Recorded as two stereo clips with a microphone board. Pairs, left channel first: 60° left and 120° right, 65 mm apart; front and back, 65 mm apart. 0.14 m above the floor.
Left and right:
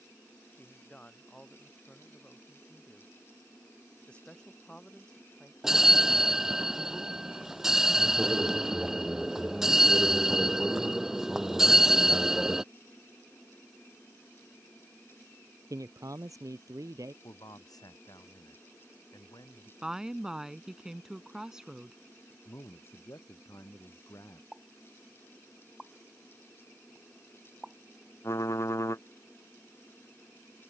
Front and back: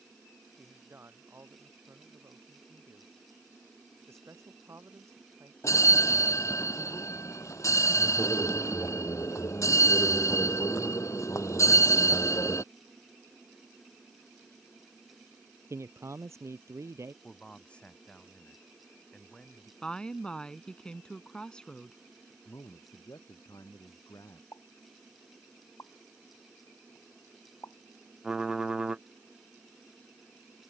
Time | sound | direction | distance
0.5 | a man speaking | 130° left | ?
5.6 | a bell | 35° right | ?
15.7 | a man speaking | 145° right | ?
17.2 | a man speaking | 75° left | ?
19.8 | a woman speaking | 55° right | ?
22.4 | a man speaking | 25° left | ?
24.5 | a pop | 35° right | ?
28.2 | typing on a keyboard | 100° left | ?